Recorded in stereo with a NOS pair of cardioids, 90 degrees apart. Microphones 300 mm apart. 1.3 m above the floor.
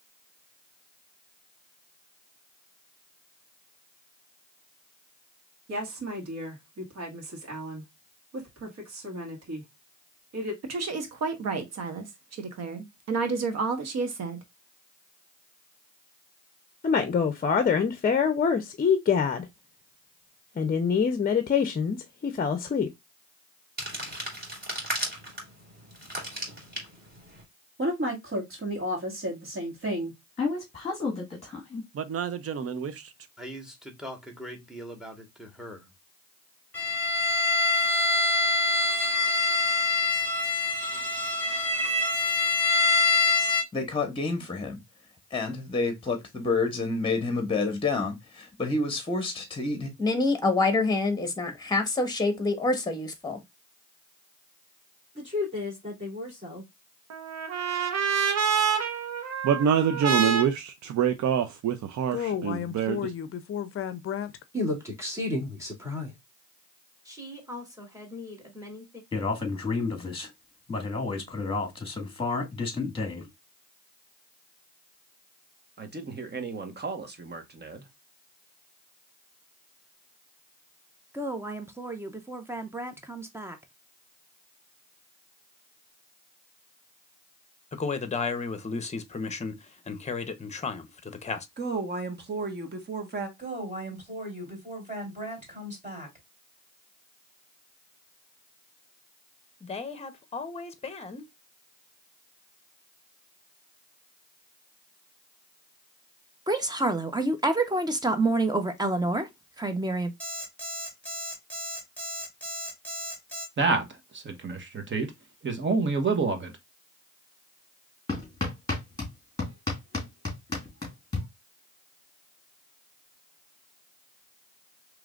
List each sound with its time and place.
5.7 s a woman speaking: 55° right, 1.9 m
10.6 s a woman speaking: 60° right, 1.0 m
16.8 s a woman speaking: 30° left, 0.7 m
23.8 s crumpling: 30° right, 3 m
27.8 s a woman speaking: 45° right, 2 m
30.4 s a woman speaking: 20° left, 1.7 m
31.9 s a man speaking: 50° right, 0.7 m
33.4 s a man speaking: straight ahead, 1.5 m
36.7 s a violin: 5° left, 3.5 m
43.7 s a man speaking: 20° left, 1.2 m
50.0 s a woman speaking: 15° left, 1.4 m
55.1 s a woman speaking: 25° right, 3 m
57.1 s a trumpet: 60° right, 1.0 m
59.4 s a man speaking: 70° right, 0.6 m
62.1 s a woman speaking: 50° left, 0.5 m
64.5 s a woman speaking: 10° right, 2.5 m
67.0 s a woman speaking: 10° right, 3 m
69.1 s a man speaking: 20° left, 1.9 m
75.8 s a man speaking: 35° right, 1.2 m
81.1 s a woman speaking: 10° right, 0.6 m
87.7 s a man speaking: 25° left, 0.9 m
91.6 s a woman speaking: 35° right, 1.4 m
93.4 s a woman speaking: 25° right, 3.5 m
99.6 s a woman speaking: 20° left, 0.9 m
106.5 s a woman speaking: 15° right, 0.9 m
110.2 s an alarm clock: 5° left, 3 m
113.6 s a man speaking: 40° right, 1.1 m
118.1 s hammering: 15° left, 3.5 m